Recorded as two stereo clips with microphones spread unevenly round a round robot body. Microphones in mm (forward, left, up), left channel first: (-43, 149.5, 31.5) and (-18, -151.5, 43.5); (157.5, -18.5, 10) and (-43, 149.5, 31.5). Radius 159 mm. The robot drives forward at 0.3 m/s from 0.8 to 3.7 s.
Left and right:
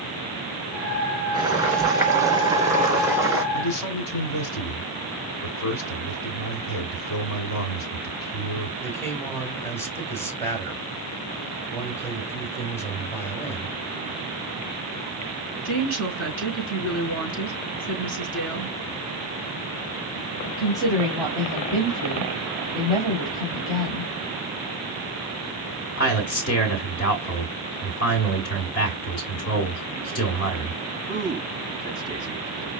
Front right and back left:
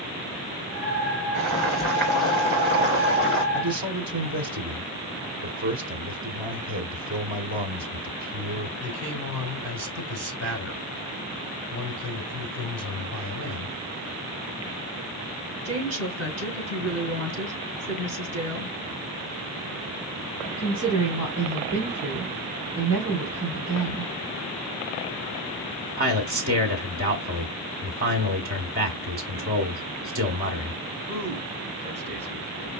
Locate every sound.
1.3 s boiling: 165° right, 2 m
3.5 s a man speaking: 105° left, 1.4 m; by 8.7 s 110° left, 1.4 m
8.8 s a man speaking: 175° left, 2.5 m
15.7 s a woman speaking: 170° right, 4.5 m
20.4 s a woman speaking: 165° right, 2.5 m
26.0 s a man speaking: 120° left, 1.6 m
31.1 s a man speaking: 160° right, 4.5 m